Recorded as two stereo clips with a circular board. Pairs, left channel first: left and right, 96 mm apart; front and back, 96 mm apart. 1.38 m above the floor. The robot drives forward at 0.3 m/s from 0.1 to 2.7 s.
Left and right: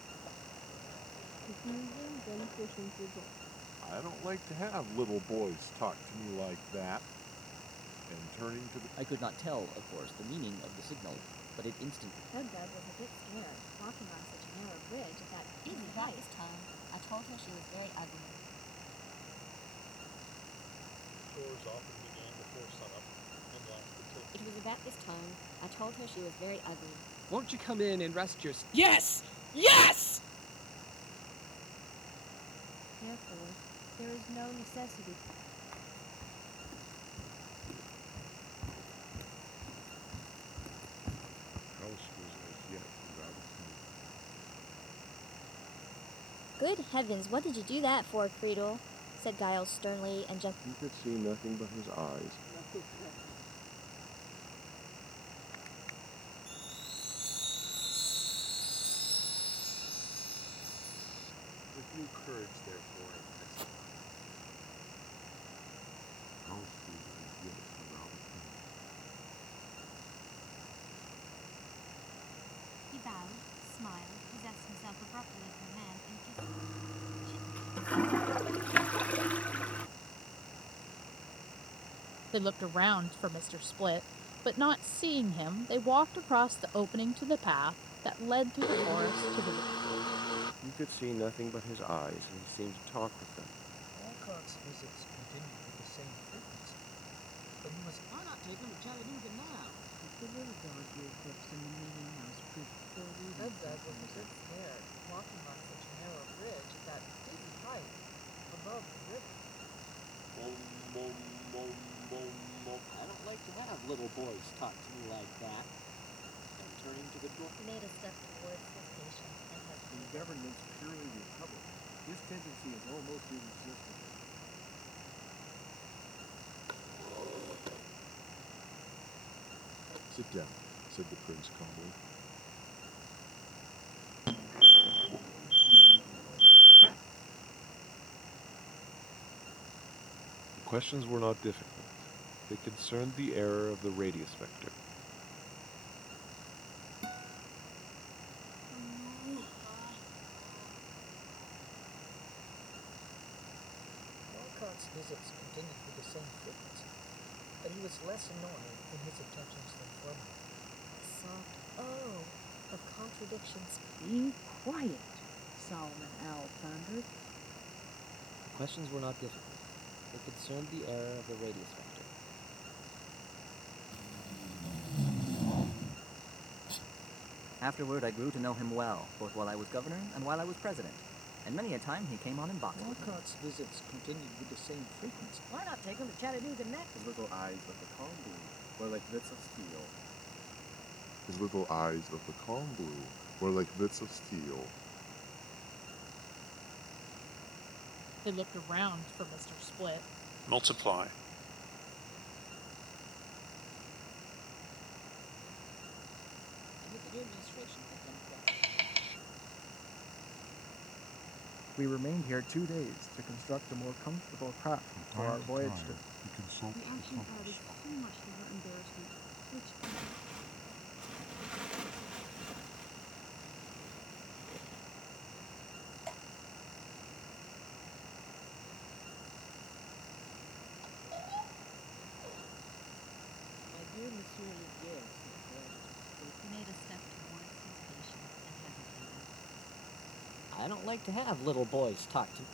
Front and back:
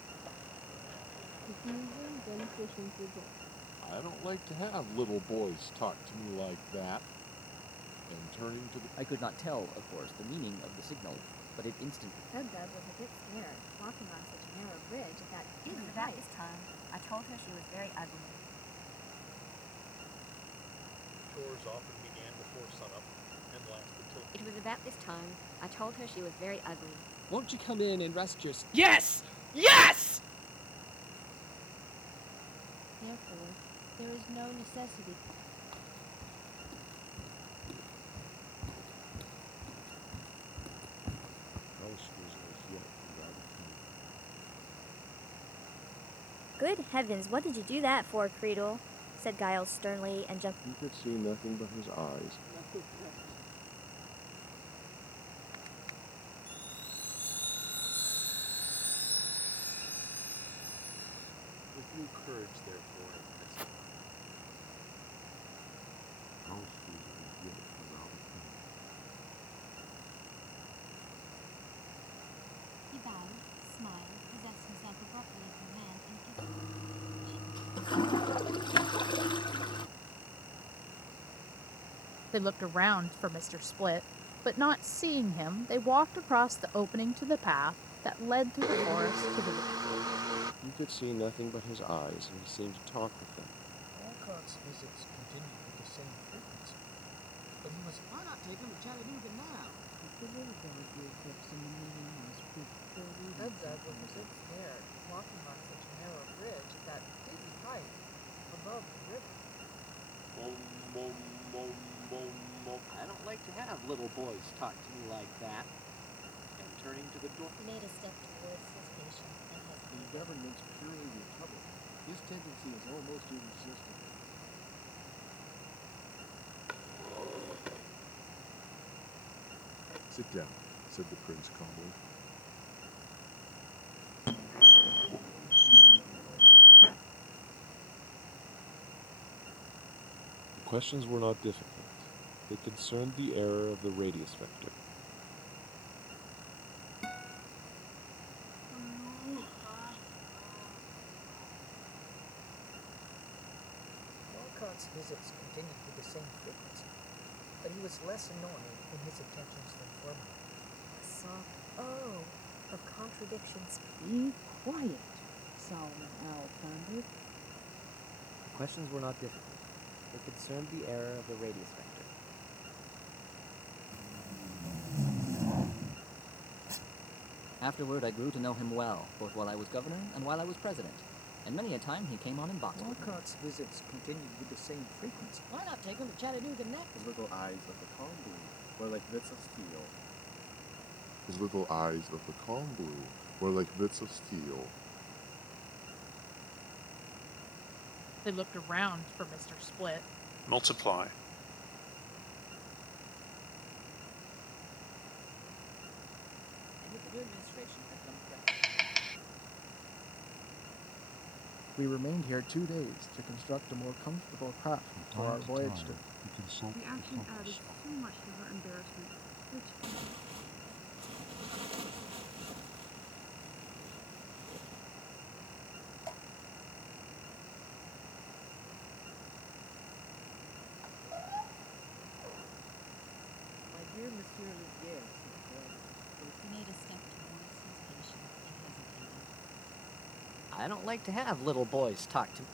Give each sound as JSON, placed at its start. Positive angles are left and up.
{"t": 1.5, "sound": "a woman speaking", "azimuth_deg": 135}
{"t": 3.8, "sound": "a man speaking", "azimuth_deg": -30}
{"t": 9.0, "sound": "a man speaking", "azimuth_deg": -50}
{"t": 12.3, "sound": "a woman speaking", "azimuth_deg": 50}
{"t": 15.7, "sound": "a woman speaking", "azimuth_deg": 65}
{"t": 21.3, "sound": "a man speaking", "azimuth_deg": 90}
{"t": 24.3, "sound": "a woman speaking", "azimuth_deg": 80}
{"t": 27.3, "sound": "a man speaking", "azimuth_deg": -10}
{"t": 28.7, "sound": "a shout", "azimuth_deg": 100}
{"t": 33.0, "sound": "a woman speaking", "azimuth_deg": 145}
{"t": 35.2, "sound": "footsteps", "azimuth_deg": -155}
{"t": 41.7, "sound": "a man speaking", "azimuth_deg": -15}
{"t": 46.6, "sound": "a woman speaking", "azimuth_deg": 115}
{"t": 50.6, "sound": "a man speaking", "azimuth_deg": -30}
{"t": 52.5, "sound": "a crack", "azimuth_deg": 140}
{"t": 56.5, "sound": "a chime", "azimuth_deg": 70}
{"t": 61.7, "sound": "a man speaking", "azimuth_deg": 140}
{"t": 63.5, "sound": "a whoosh", "azimuth_deg": -105}
{"t": 66.4, "sound": "a man speaking", "azimuth_deg": 40}
{"t": 72.9, "sound": "a woman speaking", "azimuth_deg": -175}
{"t": 76.4, "sound": "a toilet flushing", "azimuth_deg": 15}
{"t": 82.3, "sound": "a woman speaking", "azimuth_deg": -125}
{"t": 88.6, "sound": "a blender", "azimuth_deg": 130}
{"t": 90.6, "sound": "a man speaking", "azimuth_deg": 20}
{"t": 93.9, "sound": "a man speaking", "azimuth_deg": 140}
{"t": 98.1, "sound": "a man speaking", "azimuth_deg": -130}
{"t": 100.2, "sound": "a woman speaking", "azimuth_deg": 10}
{"t": 103.4, "sound": "a woman speaking", "azimuth_deg": 45}
{"t": 110.4, "sound": "singing", "azimuth_deg": -110}
{"t": 112.9, "sound": "a man speaking", "azimuth_deg": 105}
{"t": 117.6, "sound": "a woman speaking", "azimuth_deg": 170}
{"t": 119.9, "sound": "a man speaking", "azimuth_deg": 25}
{"t": 126.7, "sound": "a drawer", "azimuth_deg": -105}
{"t": 130.1, "sound": "a man speaking", "azimuth_deg": -55}
{"t": 134.3, "sound": "a fire alarm", "azimuth_deg": -25}
{"t": 140.6, "sound": "a man speaking", "azimuth_deg": -170}
{"t": 147.0, "sound": "a guitar", "azimuth_deg": -85}
{"t": 148.7, "sound": "laughter", "azimuth_deg": -105}
{"t": 154.3, "sound": "a man speaking", "azimuth_deg": -50}
{"t": 161.0, "sound": "a woman speaking", "azimuth_deg": -120}
{"t": 164.0, "sound": "a woman speaking", "azimuth_deg": 175}
{"t": 168.5, "sound": "a man speaking", "azimuth_deg": -120}
{"t": 173.9, "sound": "tape being pulled", "azimuth_deg": 120}
{"t": 177.6, "sound": "a man speaking", "azimuth_deg": -25}
{"t": 182.8, "sound": "a man speaking", "azimuth_deg": -60}
{"t": 185.5, "sound": "a man speaking", "azimuth_deg": -155}
{"t": 186.9, "sound": "a man speaking", "azimuth_deg": -40}
{"t": 191.3, "sound": "a man speaking", "azimuth_deg": 140}
{"t": 198.2, "sound": "a woman speaking", "azimuth_deg": -80}
{"t": 200.5, "sound": "a man speaking", "azimuth_deg": -50}
{"t": 206.8, "sound": "a man speaking", "azimuth_deg": 115}
{"t": 208.5, "sound": "tapping", "azimuth_deg": -85}
{"t": 211.8, "sound": "a man speaking", "azimuth_deg": 30}
{"t": 214.9, "sound": "a man speaking", "azimuth_deg": -155}
{"t": 216.7, "sound": "a woman speaking", "azimuth_deg": 105}
{"t": 219.8, "sound": "tearing paper", "azimuth_deg": -170}
{"t": 226.1, "sound": "dripping", "azimuth_deg": 5}
{"t": 230.8, "sound": "a squeak", "azimuth_deg": -120}
{"t": 233.7, "sound": "a man speaking", "azimuth_deg": 115}
{"t": 236.4, "sound": "a woman speaking", "azimuth_deg": 10}
{"t": 240.5, "sound": "a man speaking", "azimuth_deg": 85}